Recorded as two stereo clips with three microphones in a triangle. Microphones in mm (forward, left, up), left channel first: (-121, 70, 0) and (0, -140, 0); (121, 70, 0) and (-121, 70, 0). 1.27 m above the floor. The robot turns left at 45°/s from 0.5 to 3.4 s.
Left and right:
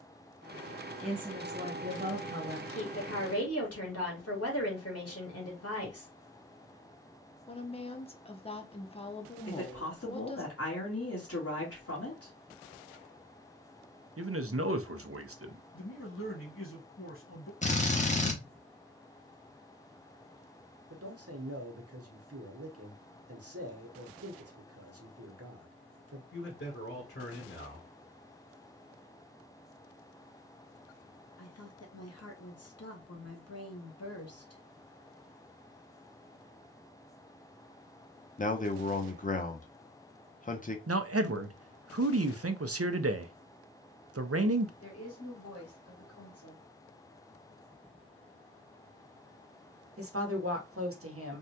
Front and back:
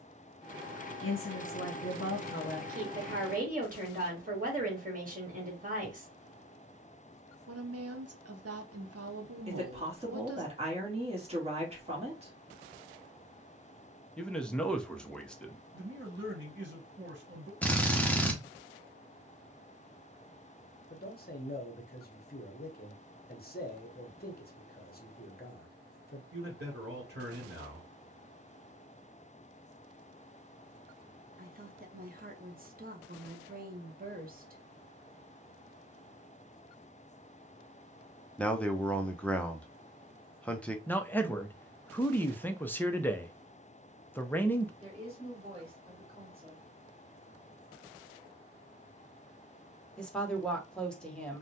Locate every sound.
1.0 s a woman speaking: 30° left, 0.6 m; by 2.6 s 40° right, 0.6 m
2.7 s a woman speaking: 155° left, 1.7 m; by 6.1 s 125° left, 1.7 m
7.5 s a woman speaking: 170° right, 0.7 m
9.5 s a woman speaking: 115° left, 1.6 m
14.2 s a man speaking: 85° right, 0.6 m
15.7 s a man speaking: 145° left, 1.5 m
17.6 s a drill: 80° left, 0.7 m
20.9 s a man speaking: 45° right, 0.8 m
26.3 s a man speaking: 135° left, 1.2 m
31.4 s a woman speaking: 125° left, 1.0 m
38.4 s a man speaking: 85° left, 0.6 m
40.9 s a man speaking: 80° right, 0.5 m
44.8 s a woman speaking: 115° left, 1.9 m
50.0 s a woman speaking: 85° right, 0.9 m